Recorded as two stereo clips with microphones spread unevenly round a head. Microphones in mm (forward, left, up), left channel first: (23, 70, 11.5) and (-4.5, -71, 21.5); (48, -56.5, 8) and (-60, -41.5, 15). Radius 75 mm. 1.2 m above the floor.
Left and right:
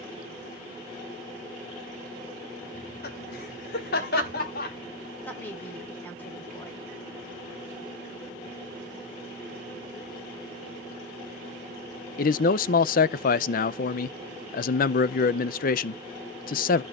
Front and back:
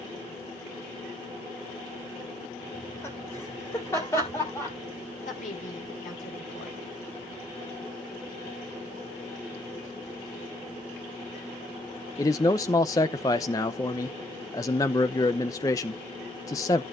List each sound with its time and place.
2.7 s laughter: 65° left, 3 m
5.2 s a woman speaking: straight ahead, 5 m
12.2 s a man speaking: 60° left, 0.6 m